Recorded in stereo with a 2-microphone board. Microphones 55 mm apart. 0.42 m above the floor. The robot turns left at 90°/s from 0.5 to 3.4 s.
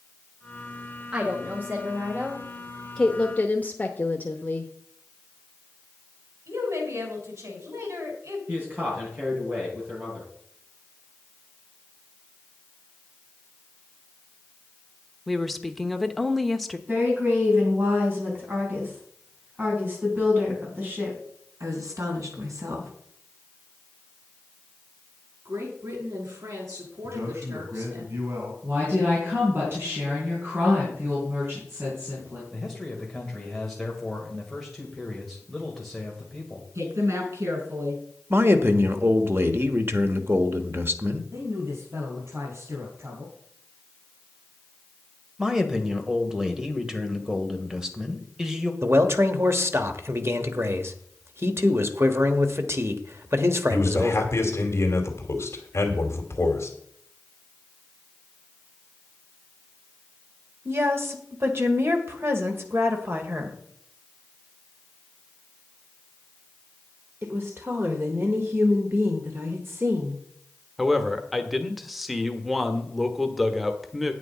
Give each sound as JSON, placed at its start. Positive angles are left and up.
{"t": 1.1, "sound": "a woman speaking", "azimuth_deg": -15, "distance_m": 1.6}
{"t": 3.0, "sound": "a woman speaking", "azimuth_deg": 165, "distance_m": 0.9}
{"t": 6.5, "sound": "a woman speaking", "side_deg": -65, "distance_m": 4.0}
{"t": 8.5, "sound": "a man speaking", "side_deg": -30, "distance_m": 7.5}
{"t": 15.3, "sound": "a woman speaking", "side_deg": 0, "distance_m": 0.9}
{"t": 16.9, "sound": "a woman speaking", "side_deg": -35, "distance_m": 4.5}
{"t": 21.6, "sound": "a woman speaking", "side_deg": -65, "distance_m": 3.5}
{"t": 25.4, "sound": "a woman speaking", "side_deg": -80, "distance_m": 5.5}
{"t": 27.0, "sound": "a man speaking", "side_deg": -55, "distance_m": 3.0}
{"t": 28.6, "sound": "a woman speaking", "side_deg": -45, "distance_m": 4.0}
{"t": 32.5, "sound": "a man speaking", "side_deg": 0, "distance_m": 2.0}
{"t": 36.8, "sound": "a woman speaking", "side_deg": -60, "distance_m": 5.5}
{"t": 38.3, "sound": "a man speaking", "side_deg": -45, "distance_m": 1.1}
{"t": 41.3, "sound": "a man speaking", "side_deg": -50, "distance_m": 4.0}
{"t": 45.4, "sound": "a man speaking", "side_deg": -10, "distance_m": 1.6}
{"t": 48.8, "sound": "a man speaking", "side_deg": -50, "distance_m": 1.1}
{"t": 53.7, "sound": "a man speaking", "side_deg": 50, "distance_m": 2.5}
{"t": 60.6, "sound": "a woman speaking", "side_deg": -45, "distance_m": 1.9}
{"t": 67.2, "sound": "a woman speaking", "side_deg": -45, "distance_m": 1.3}
{"t": 70.8, "sound": "a man speaking", "side_deg": -5, "distance_m": 1.2}